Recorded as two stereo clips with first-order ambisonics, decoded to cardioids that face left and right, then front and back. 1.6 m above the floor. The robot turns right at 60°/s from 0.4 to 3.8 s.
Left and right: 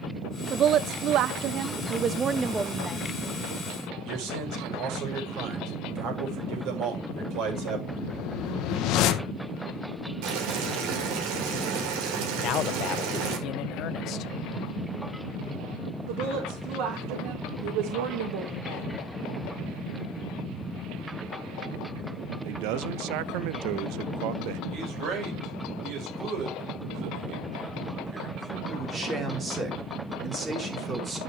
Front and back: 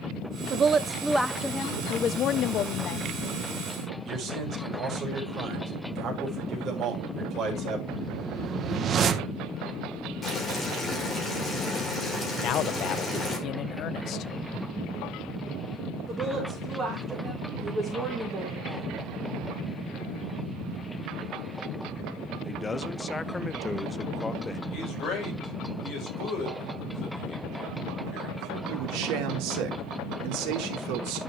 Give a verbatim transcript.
The bullets flew after him, but he was more nimble than them. Your sins and also your crimes, God will forgive them all, replied Zeb. Now the battle would begin in earnest. The bullets flew after him, but he was more nimble than them. A dozen Sacramentos had caught the... He is great. He is good. Who would sham sick and say she felt so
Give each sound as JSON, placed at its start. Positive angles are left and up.
{"t": 0.5, "sound": "a woman speaking", "azimuth_deg": -135, "distance_m": 0.6}
{"t": 4.0, "sound": "a man speaking", "azimuth_deg": -120, "distance_m": 4.5}
{"t": 7.9, "sound": "a whoosh", "azimuth_deg": 125, "distance_m": 1.1}
{"t": 10.2, "sound": "boiling", "azimuth_deg": -75, "distance_m": 4.0}
{"t": 12.4, "sound": "a man speaking", "azimuth_deg": 45, "distance_m": 0.6}
{"t": 16.1, "sound": "a woman speaking", "azimuth_deg": -105, "distance_m": 4.0}
{"t": 22.4, "sound": "a man speaking", "azimuth_deg": -80, "distance_m": 0.6}
{"t": 24.7, "sound": "a man speaking", "azimuth_deg": -50, "distance_m": 5.5}
{"t": 28.7, "sound": "a man speaking", "azimuth_deg": -160, "distance_m": 3.0}